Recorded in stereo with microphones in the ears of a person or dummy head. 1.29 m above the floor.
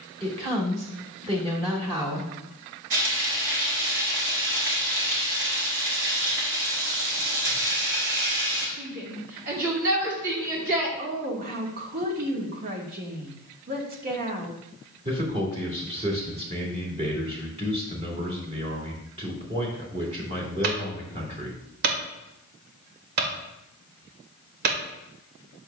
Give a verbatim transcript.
It comes, they know not how. Sleep in, and you'll never see me again! Oh, how could you? Cried Jane. Let's get out. Difficulty of subsistence made the invaders reduce the numbers of the army to a point at which it might live on the country.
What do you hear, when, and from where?
0.2 s a woman speaking: 25° right (ahead or behind), 1.9 m
2.9 s frying: 60° right (ahead or behind), 2 m
8.8 s a shout: 50° right (ahead or behind), 2.5 m
11.0 s a woman speaking: 45° right (ahead or behind), 1.5 m
15.1 s a man speaking: 30° right (ahead or behind), 2 m
20.6 s a clunk: 60° right (ahead or behind), 1.8 m